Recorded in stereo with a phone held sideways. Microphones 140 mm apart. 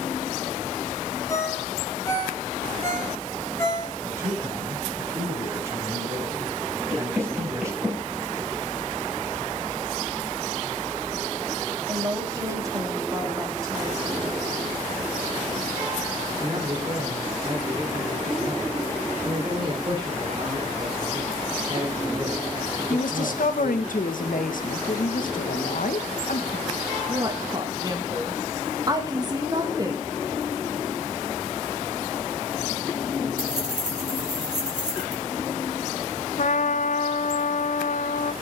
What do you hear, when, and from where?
1.3 s a ringtone: 25° left (ahead or behind), 5 m
4.0 s a man speaking: 20° right (ahead or behind), 6 m
6.9 s knocking: 5° right (ahead or behind), 5.5 m
11.9 s a woman speaking: 25° right (ahead or behind), 6 m
16.4 s a man speaking: 30° right (ahead or behind), 3.5 m
22.9 s a woman speaking: 75° left (ahead or behind), 1.6 m
27.1 s a woman speaking: 30° right (ahead or behind), 2.0 m
33.4 s keys jangling: 60° right (ahead or behind), 4.5 m
36.4 s a trumpet: 60° left (ahead or behind), 0.7 m